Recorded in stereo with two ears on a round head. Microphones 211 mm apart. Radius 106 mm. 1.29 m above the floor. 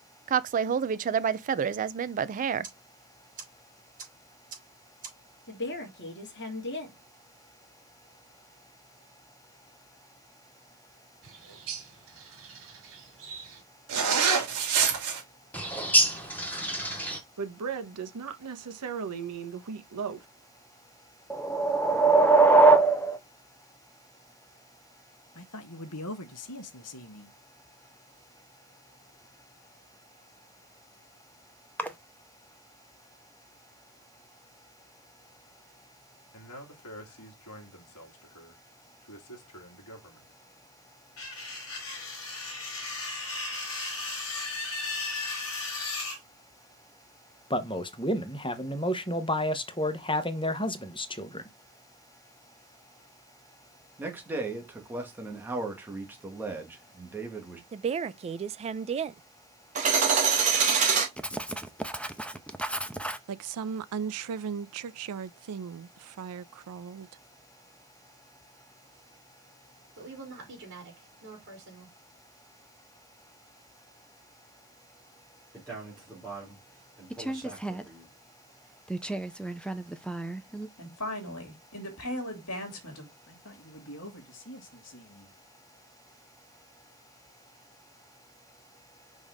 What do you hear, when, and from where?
0.3 s a woman speaking: 35° right (ahead or behind), 0.6 m
2.6 s ticking: 35° right (ahead or behind), 3.5 m
5.5 s a woman speaking: 50° left (ahead or behind), 2.5 m
11.2 s a bird: 65° right (ahead or behind), 4 m
13.9 s a zipper: 70° right (ahead or behind), 3 m
15.5 s a bird: 5° left (ahead or behind), 1.4 m
17.4 s a woman speaking: 70° right (ahead or behind), 1.2 m
21.3 s a whoosh: 10° left (ahead or behind), 0.7 m
25.4 s a man speaking: 70° left (ahead or behind), 1.2 m
31.8 s a splash: 5° left (ahead or behind), 0.7 m
36.3 s a man speaking: 70° left (ahead or behind), 2 m
41.2 s cutlery clinking: 70° left (ahead or behind), 3 m
47.5 s a man speaking: 20° left (ahead or behind), 0.9 m
54.0 s a man speaking: 10° right (ahead or behind), 2 m
57.7 s a woman speaking: 25° right (ahead or behind), 0.5 m
59.8 s hammering: 35° right (ahead or behind), 3.5 m
61.2 s writing: 5° left (ahead or behind), 0.6 m
63.3 s a woman speaking: 70° right (ahead or behind), 0.7 m
70.0 s a woman speaking: 55° right (ahead or behind), 3.5 m
75.5 s a man speaking: 5° left (ahead or behind), 3.5 m
77.1 s a woman speaking: 5° left (ahead or behind), 0.6 m
80.8 s a woman speaking: 70° left (ahead or behind), 3 m
83.3 s a man speaking: 55° left (ahead or behind), 2 m